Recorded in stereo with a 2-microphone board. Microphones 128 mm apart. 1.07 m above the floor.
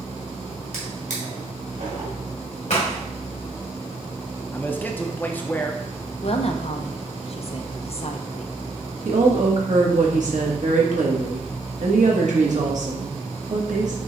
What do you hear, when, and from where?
0.7 s a drawer: 75° right (ahead or behind), 2 m
2.7 s a crack: 70° left (ahead or behind), 2.5 m
4.5 s a man speaking: 15° left (ahead or behind), 0.7 m
6.2 s a woman speaking: 50° left (ahead or behind), 0.5 m
9.1 s a woman speaking: 75° right (ahead or behind), 1.2 m